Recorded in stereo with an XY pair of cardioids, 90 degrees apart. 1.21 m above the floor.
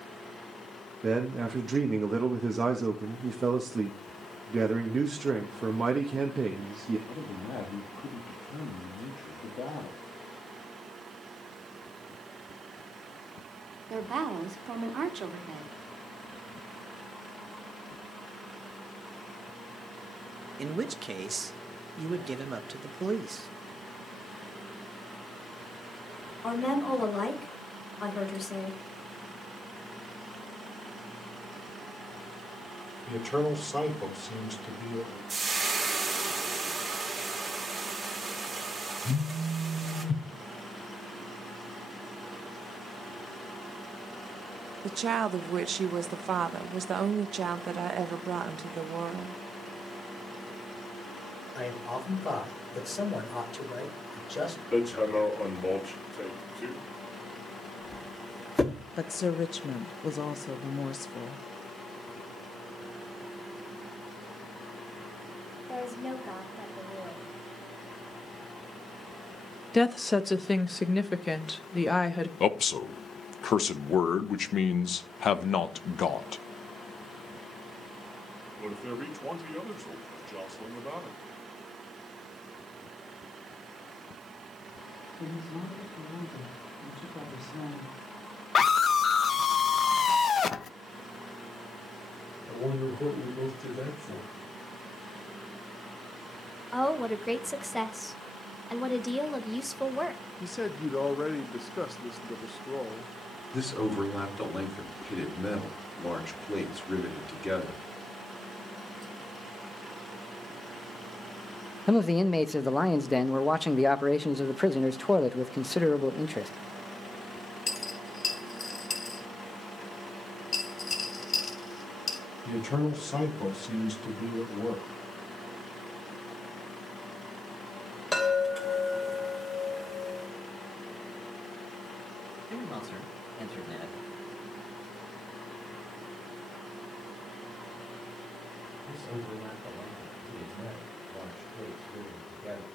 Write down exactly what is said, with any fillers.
Then, after dreaming a little with his eyes open, he fell asleep, gathering new strength for mighty campaigns. Yet, other than that, he couldn't determine the nature of the battle. Their bows form an arch overhead. In which case, you would give him up to the police. Are men all alike? I heard her say. The eternal cycle seems to be The child of which she was the father was the only child that I ever brought into the world. I have often thought that someone ought to write a just... But Sir Richmond was also remorseful. There is no God but the Lord. Death sets a thing significant the eye had... Upso, cursed word, which means have not got. What if there be twenty other soldiers jostling about it? It is not the commander who took out his son. I wonder what we both do that for. Oh, what a great success, and what a deal of useful work. He said you'd already discussed this little scroll. This overlapped a length of pitted metal, large plates riveted together. Some of the inmates of the Lion's Den were watching the operations of the prisoner's toilet with considerable interest. The eternal cycle seems to be at work. Very well, sir, answered Ned. This overlapped the length of pitted metal, large plates riveted together.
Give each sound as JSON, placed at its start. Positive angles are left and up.
{"t": 1.0, "sound": "a man speaking", "azimuth_deg": -40, "distance_m": 1.2}
{"t": 7.1, "sound": "a man speaking", "azimuth_deg": 65, "distance_m": 1.9}
{"t": 13.9, "sound": "a woman speaking", "azimuth_deg": -60, "distance_m": 1.9}
{"t": 20.6, "sound": "a man speaking", "azimuth_deg": -40, "distance_m": 1.3}
{"t": 26.4, "sound": "a woman speaking", "azimuth_deg": 40, "distance_m": 4.5}
{"t": 33.1, "sound": "a man speaking", "azimuth_deg": 10, "distance_m": 5.0}
{"t": 35.3, "sound": "frying", "azimuth_deg": -40, "distance_m": 2.0}
{"t": 39.0, "sound": "a phone buzzing", "azimuth_deg": 20, "distance_m": 1.6}
{"t": 44.8, "sound": "a woman speaking", "azimuth_deg": -60, "distance_m": 0.9}
{"t": 51.5, "sound": "a man speaking", "azimuth_deg": 40, "distance_m": 4.5}
{"t": 54.7, "sound": "hammering", "azimuth_deg": 25, "distance_m": 8.0}
{"t": 59.0, "sound": "a woman speaking", "azimuth_deg": 50, "distance_m": 0.6}
{"t": 65.7, "sound": "a woman speaking", "azimuth_deg": 20, "distance_m": 4.5}
{"t": 69.7, "sound": "a woman speaking", "azimuth_deg": 25, "distance_m": 1.1}
{"t": 72.4, "sound": "a man speaking", "azimuth_deg": 65, "distance_m": 1.0}
{"t": 78.6, "sound": "a man speaking", "azimuth_deg": -5, "distance_m": 2.5}
{"t": 85.2, "sound": "a woman speaking", "azimuth_deg": 40, "distance_m": 3.0}
{"t": 88.5, "sound": "a scream", "azimuth_deg": 50, "distance_m": 1.0}
{"t": 92.5, "sound": "a man speaking", "azimuth_deg": 30, "distance_m": 5.0}
{"t": 96.7, "sound": "a woman speaking", "azimuth_deg": 5, "distance_m": 1.2}
{"t": 100.4, "sound": "a man speaking", "azimuth_deg": 20, "distance_m": 0.8}
{"t": 103.5, "sound": "a man speaking", "azimuth_deg": 15, "distance_m": 6.0}
{"t": 111.9, "sound": "a man speaking", "azimuth_deg": 15, "distance_m": 0.9}
{"t": 117.7, "sound": "a dropped coin", "azimuth_deg": 40, "distance_m": 3.0}
{"t": 122.5, "sound": "a man speaking", "azimuth_deg": 45, "distance_m": 8.0}
{"t": 128.1, "sound": "a chime", "azimuth_deg": 10, "distance_m": 3.5}
{"t": 132.5, "sound": "a man speaking", "azimuth_deg": 30, "distance_m": 7.0}
{"t": 138.9, "sound": "a man speaking", "azimuth_deg": 5, "distance_m": 5.5}